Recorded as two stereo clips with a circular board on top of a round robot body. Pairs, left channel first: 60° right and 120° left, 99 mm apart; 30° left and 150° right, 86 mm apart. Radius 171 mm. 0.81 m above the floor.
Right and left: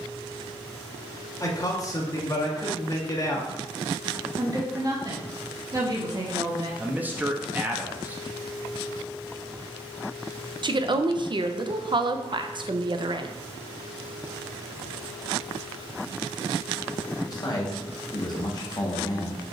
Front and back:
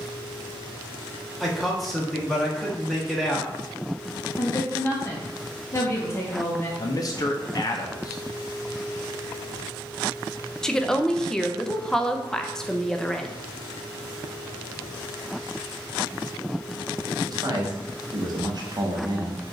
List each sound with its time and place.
1.4 s a man speaking: 60° right, 1.2 m
4.4 s a woman speaking: 80° left, 0.9 m
6.8 s a man speaking: 50° left, 0.7 m
10.6 s a woman speaking: 110° left, 0.6 m
17.3 s a man speaking: 110° right, 1.1 m